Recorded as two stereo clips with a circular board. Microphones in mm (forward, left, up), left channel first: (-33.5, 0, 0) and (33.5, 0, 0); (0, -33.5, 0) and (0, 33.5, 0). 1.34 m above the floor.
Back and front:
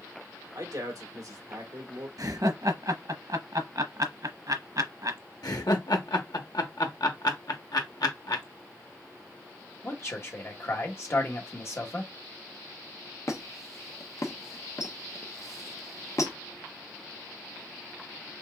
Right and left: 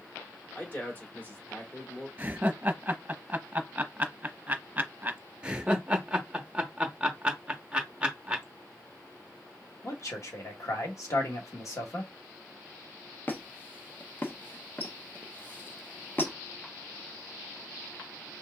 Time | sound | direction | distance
0.6 | a man speaking | 30° right | 1.5 m
2.2 | laughter | 25° left | 0.8 m
5.4 | laughter | 165° left | 1.0 m
9.8 | a man speaking | 130° right | 1.3 m
13.3 | a squeak | 150° right | 0.8 m